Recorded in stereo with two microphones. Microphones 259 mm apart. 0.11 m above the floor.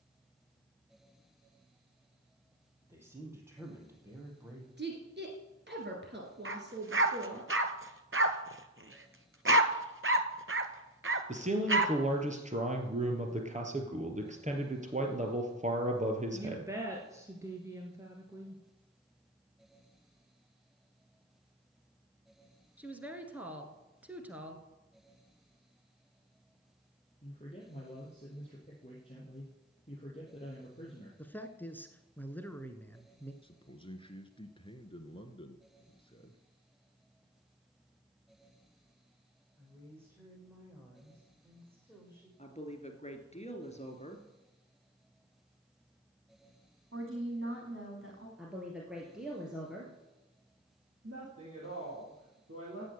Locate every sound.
2.8 s a woman speaking: 10° right (ahead or behind), 4 m
4.8 s a woman speaking: 40° right (ahead or behind), 2.0 m
6.5 s a dog barking: 50° right (ahead or behind), 1.0 m
11.3 s a man speaking: 30° right (ahead or behind), 2.5 m
16.3 s a woman speaking: 10° right (ahead or behind), 1.6 m
22.8 s a woman speaking: 5° right (ahead or behind), 1.8 m
27.2 s a man speaking: 25° left (ahead or behind), 6 m
31.2 s a man speaking: 5° left (ahead or behind), 1.1 m
33.4 s a man speaking: 20° left (ahead or behind), 1.4 m
39.6 s a woman speaking: 10° right (ahead or behind), 7 m
42.4 s a woman speaking: 25° left (ahead or behind), 1.9 m
46.9 s a woman speaking: 55° right (ahead or behind), 7 m
48.4 s a woman speaking: 5° right (ahead or behind), 2.5 m
51.0 s a woman speaking: 55° right (ahead or behind), 4 m